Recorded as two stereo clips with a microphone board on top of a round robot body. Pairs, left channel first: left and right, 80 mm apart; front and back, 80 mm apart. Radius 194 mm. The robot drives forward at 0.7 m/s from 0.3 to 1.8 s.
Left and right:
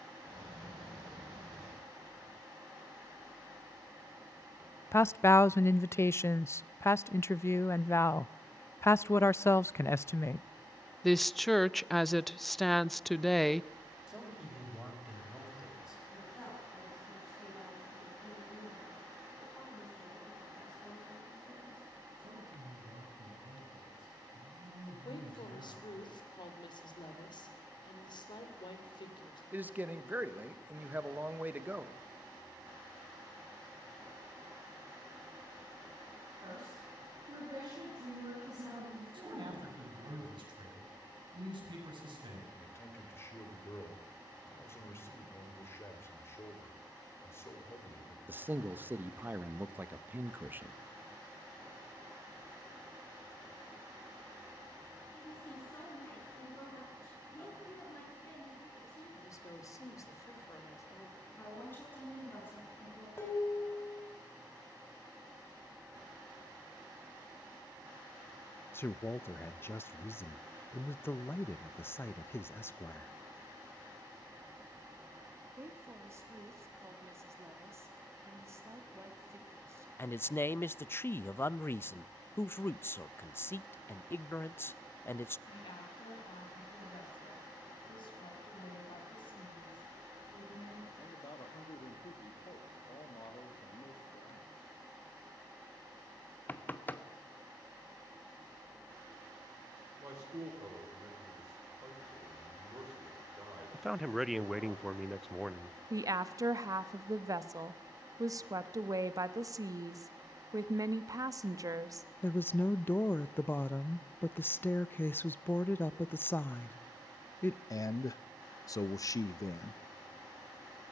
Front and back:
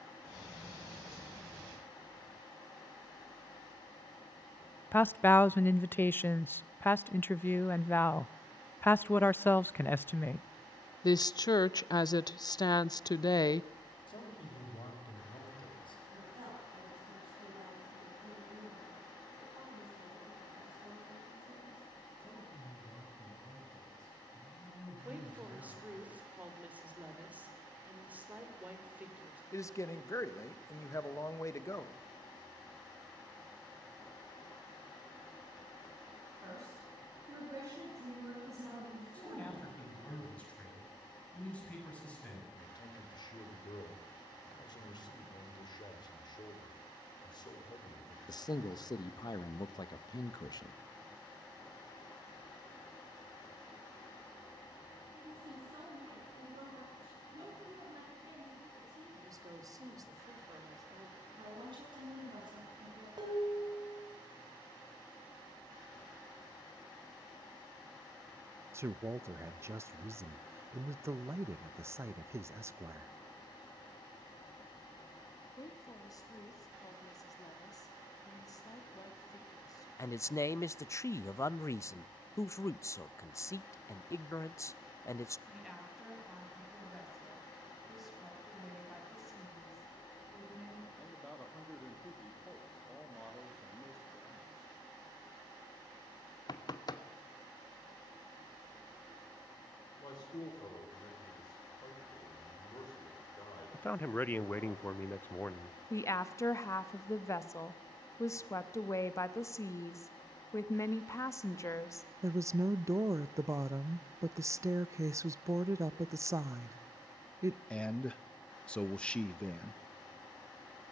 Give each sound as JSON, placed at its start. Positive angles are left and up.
{"t": 4.9, "sound": "a woman speaking", "azimuth_deg": 50, "distance_m": 0.5}
{"t": 11.0, "sound": "a woman speaking", "azimuth_deg": 5, "distance_m": 0.6}
{"t": 14.1, "sound": "a man speaking", "azimuth_deg": -10, "distance_m": 5.0}
{"t": 16.1, "sound": "a woman speaking", "azimuth_deg": 170, "distance_m": 8.0}
{"t": 22.2, "sound": "a man speaking", "azimuth_deg": -75, "distance_m": 6.0}
{"t": 25.1, "sound": "a woman speaking", "azimuth_deg": 110, "distance_m": 3.5}
{"t": 29.5, "sound": "a man speaking", "azimuth_deg": -30, "distance_m": 1.5}
{"t": 36.4, "sound": "a woman speaking", "azimuth_deg": -125, "distance_m": 9.5}
{"t": 39.1, "sound": "a man speaking", "azimuth_deg": -75, "distance_m": 7.5}
{"t": 42.5, "sound": "a man speaking", "azimuth_deg": 30, "distance_m": 3.0}
{"t": 48.3, "sound": "a man speaking", "azimuth_deg": -25, "distance_m": 0.9}
{"t": 55.1, "sound": "a woman speaking", "azimuth_deg": 150, "distance_m": 10.0}
{"t": 59.2, "sound": "a woman speaking", "azimuth_deg": 140, "distance_m": 3.0}
{"t": 61.4, "sound": "a woman speaking", "azimuth_deg": 155, "distance_m": 9.5}
{"t": 63.2, "sound": "dishes clattering", "azimuth_deg": 150, "distance_m": 4.5}
{"t": 68.7, "sound": "a man speaking", "azimuth_deg": 140, "distance_m": 0.6}
{"t": 75.6, "sound": "a woman speaking", "azimuth_deg": -35, "distance_m": 2.5}
{"t": 80.0, "sound": "a man speaking", "azimuth_deg": 40, "distance_m": 0.6}
{"t": 85.5, "sound": "a woman speaking", "azimuth_deg": 95, "distance_m": 5.5}
{"t": 91.0, "sound": "a man speaking", "azimuth_deg": 85, "distance_m": 2.0}
{"t": 96.5, "sound": "knocking", "azimuth_deg": 25, "distance_m": 1.4}
{"t": 100.0, "sound": "a man speaking", "azimuth_deg": -40, "distance_m": 4.0}
{"t": 103.7, "sound": "a man speaking", "azimuth_deg": -5, "distance_m": 0.6}
{"t": 105.9, "sound": "a woman speaking", "azimuth_deg": -50, "distance_m": 1.2}
{"t": 112.2, "sound": "a woman speaking", "azimuth_deg": 145, "distance_m": 0.7}
{"t": 117.7, "sound": "a man speaking", "azimuth_deg": 75, "distance_m": 0.5}